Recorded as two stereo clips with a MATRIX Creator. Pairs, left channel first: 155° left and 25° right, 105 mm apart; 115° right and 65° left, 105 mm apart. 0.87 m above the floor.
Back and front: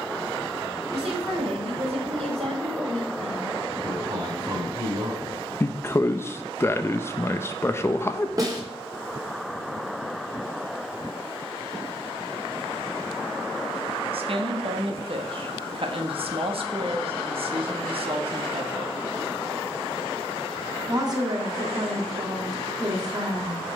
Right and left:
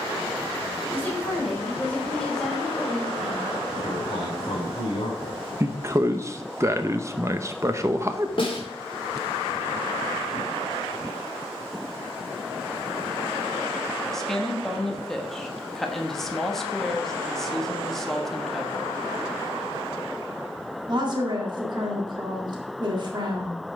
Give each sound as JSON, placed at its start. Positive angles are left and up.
{"t": 0.9, "sound": "a woman speaking", "azimuth_deg": -40, "distance_m": 4.0}
{"t": 3.8, "sound": "a man speaking", "azimuth_deg": -70, "distance_m": 4.5}
{"t": 5.6, "sound": "a man speaking", "azimuth_deg": 110, "distance_m": 0.6}
{"t": 8.4, "sound": "a snare drum", "azimuth_deg": -75, "distance_m": 2.5}
{"t": 14.1, "sound": "a woman speaking", "azimuth_deg": -25, "distance_m": 1.3}
{"t": 20.9, "sound": "a woman speaking", "azimuth_deg": 25, "distance_m": 1.8}